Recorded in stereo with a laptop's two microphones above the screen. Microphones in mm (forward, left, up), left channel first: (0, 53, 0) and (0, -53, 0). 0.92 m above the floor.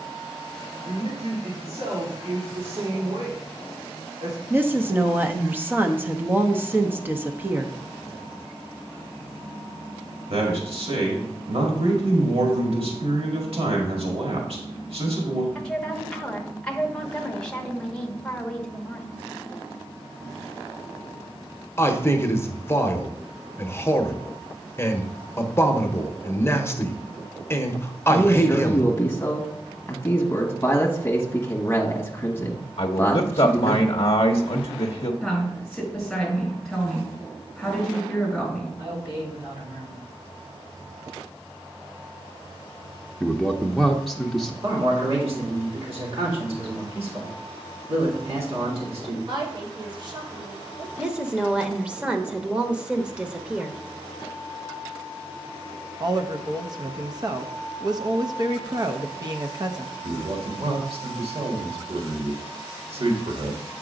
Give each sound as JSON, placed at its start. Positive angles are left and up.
{"t": 0.8, "sound": "a man speaking", "side_deg": -80, "distance_m": 2.0}
{"t": 4.5, "sound": "a woman speaking", "side_deg": -20, "distance_m": 0.6}
{"t": 10.3, "sound": "a man speaking", "side_deg": -65, "distance_m": 1.9}
{"t": 15.6, "sound": "a woman speaking", "side_deg": 5, "distance_m": 1.1}
{"t": 21.8, "sound": "a man speaking", "side_deg": 25, "distance_m": 0.9}
{"t": 28.1, "sound": "a man speaking", "side_deg": 20, "distance_m": 1.3}
{"t": 32.8, "sound": "a man speaking", "side_deg": 55, "distance_m": 0.7}
{"t": 35.2, "sound": "a woman speaking", "side_deg": -5, "distance_m": 4.0}
{"t": 38.8, "sound": "a man speaking", "side_deg": -40, "distance_m": 4.0}
{"t": 43.2, "sound": "a man speaking", "side_deg": 0, "distance_m": 0.7}
{"t": 44.6, "sound": "a man speaking", "side_deg": -70, "distance_m": 3.0}
{"t": 49.3, "sound": "a woman speaking", "side_deg": -50, "distance_m": 2.0}
{"t": 51.0, "sound": "a woman speaking", "side_deg": -10, "distance_m": 0.9}
{"t": 56.0, "sound": "a woman speaking", "side_deg": -40, "distance_m": 0.6}
{"t": 60.0, "sound": "a man speaking", "side_deg": -65, "distance_m": 1.5}